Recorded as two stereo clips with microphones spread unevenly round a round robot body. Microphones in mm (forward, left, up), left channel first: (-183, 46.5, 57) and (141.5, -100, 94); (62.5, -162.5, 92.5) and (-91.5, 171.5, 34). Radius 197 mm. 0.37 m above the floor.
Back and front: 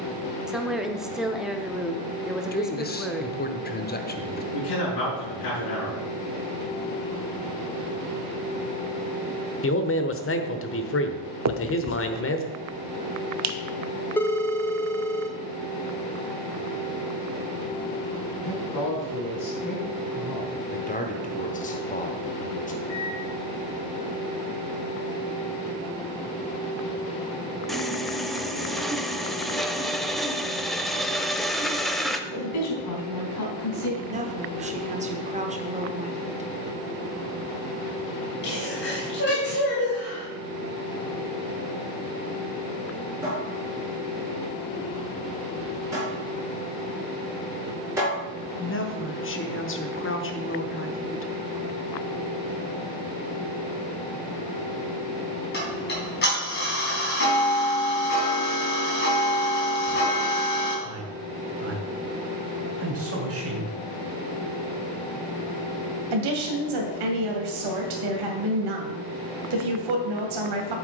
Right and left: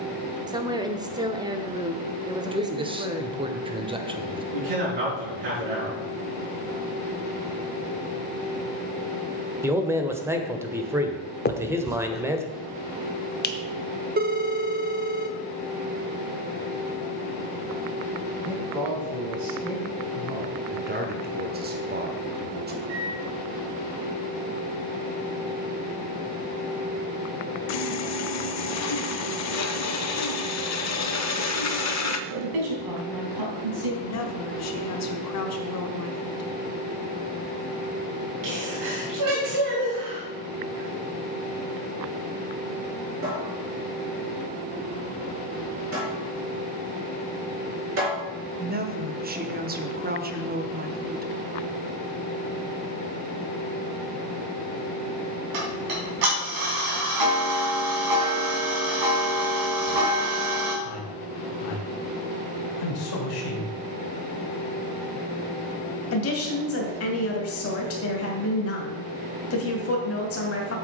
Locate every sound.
0.5 s a woman speaking: 75° left, 0.9 m
2.5 s a man speaking: 160° left, 1.0 m
4.5 s a man speaking: 125° left, 5 m
9.6 s a man speaking: 175° right, 1.1 m
11.4 s a finger snap: 5° right, 0.8 m
14.2 s a phone ringing: 85° left, 0.8 m
18.4 s a man speaking: 125° left, 4 m
20.7 s a man speaking: 120° left, 1.3 m
22.9 s a microwave: 105° left, 4 m
27.7 s sawing: 115° right, 0.7 m
32.3 s a woman speaking: 115° left, 4 m
34.0 s a woman speaking: 90° right, 1.4 m
38.4 s a sneeze: 105° left, 2.5 m
43.2 s a cupboard door: 60° left, 5 m
48.6 s a woman speaking: 150° left, 1.1 m
55.5 s ticking: 95° left, 4 m
60.8 s a man speaking: 70° right, 2.5 m
66.1 s a woman speaking: 10° right, 2.5 m